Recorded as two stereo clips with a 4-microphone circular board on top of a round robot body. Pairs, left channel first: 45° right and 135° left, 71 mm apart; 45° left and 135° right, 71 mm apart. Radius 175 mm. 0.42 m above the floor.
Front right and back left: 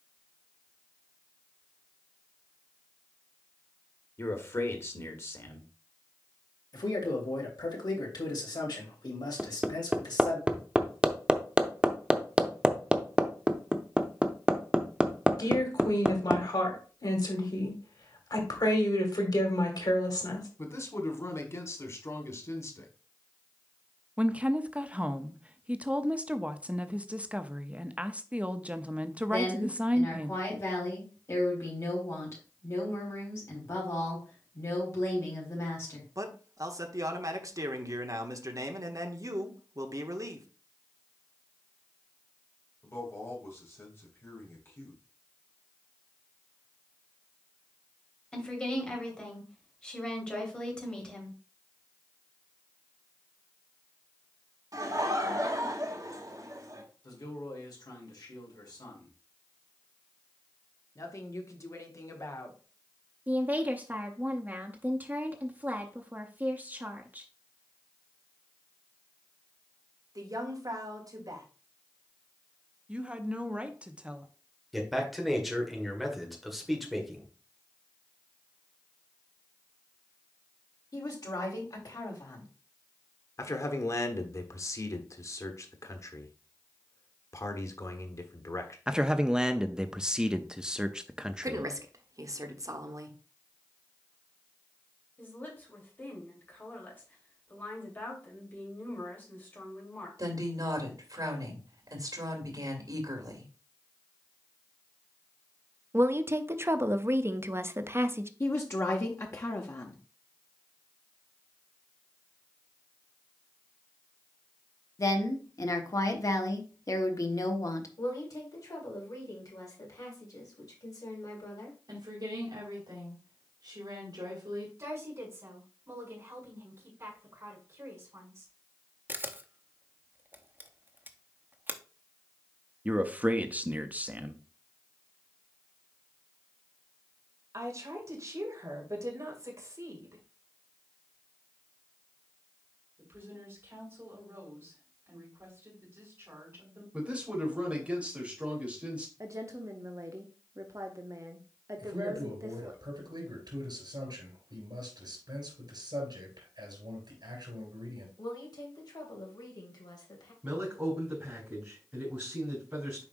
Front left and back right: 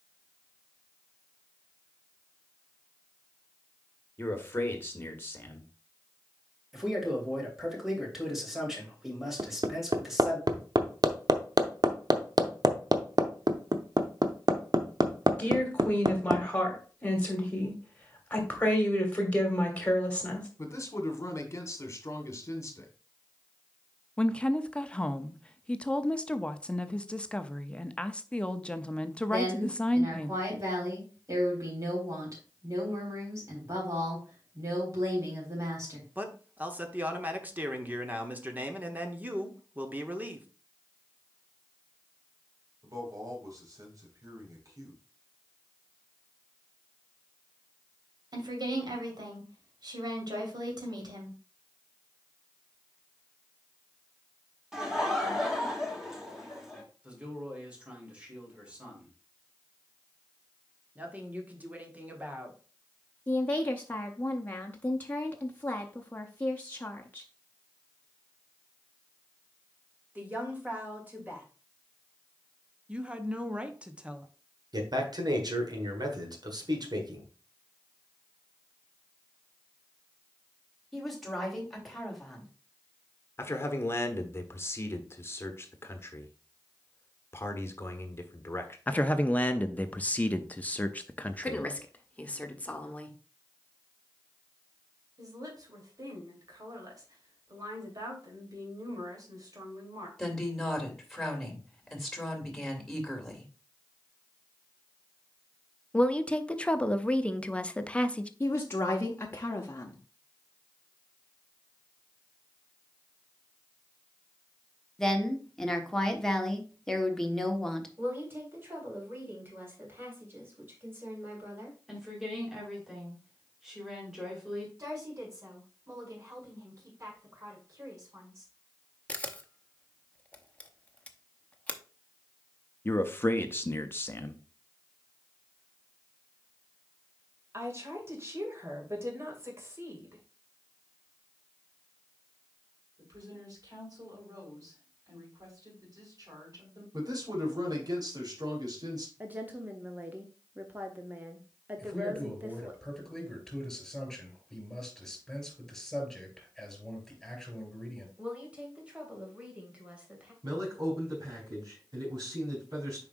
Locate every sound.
4.2 s a man speaking: 10° right, 1.8 m
6.7 s a man speaking: 50° right, 3 m
9.4 s hammering: 150° right, 0.9 m
15.4 s a woman speaking: 25° right, 2.5 m
20.6 s a man speaking: straight ahead, 1.8 m
24.2 s a woman speaking: 95° left, 0.9 m
29.3 s a woman speaking: 95° right, 4 m
36.1 s a man speaking: 165° left, 1.3 m
42.8 s a man speaking: 100° right, 3 m
48.3 s a woman speaking: 120° right, 2.5 m
54.7 s laughter: 145° left, 2 m
57.0 s a man speaking: 60° right, 3 m
61.0 s a woman speaking: 70° right, 1.8 m
63.3 s a woman speaking: 95° left, 1.0 m
70.2 s a woman speaking: 160° left, 2.5 m
72.9 s a woman speaking: straight behind, 1.2 m
74.7 s a man speaking: 135° right, 1.9 m
80.9 s a woman speaking: 45° right, 3 m
83.4 s a man speaking: 5° right, 1.4 m
88.9 s a man speaking: 70° left, 0.8 m
91.4 s a woman speaking: 110° left, 1.4 m
95.2 s a woman speaking: 105° right, 3.5 m
100.2 s a woman speaking: 130° left, 2.5 m
105.9 s a woman speaking: 110° left, 0.9 m
108.4 s a woman speaking: 5° right, 1.1 m
115.0 s a woman speaking: 35° right, 1.5 m
118.0 s a woman speaking: 80° right, 3.5 m
121.9 s a woman speaking: 140° left, 2.5 m
124.8 s a woman speaking: 175° right, 4.5 m
129.1 s a camera shutter: 100° left, 1.1 m
132.8 s a man speaking: 80° left, 0.8 m
137.5 s a woman speaking: 175° left, 2.5 m
143.0 s a woman speaking: 170° right, 4.5 m
146.9 s a man speaking: 150° right, 3 m
149.2 s a woman speaking: 165° left, 1.1 m
151.8 s a man speaking: 130° left, 3.5 m
158.2 s a woman speaking: 60° right, 2.5 m
160.4 s a man speaking: 150° right, 4 m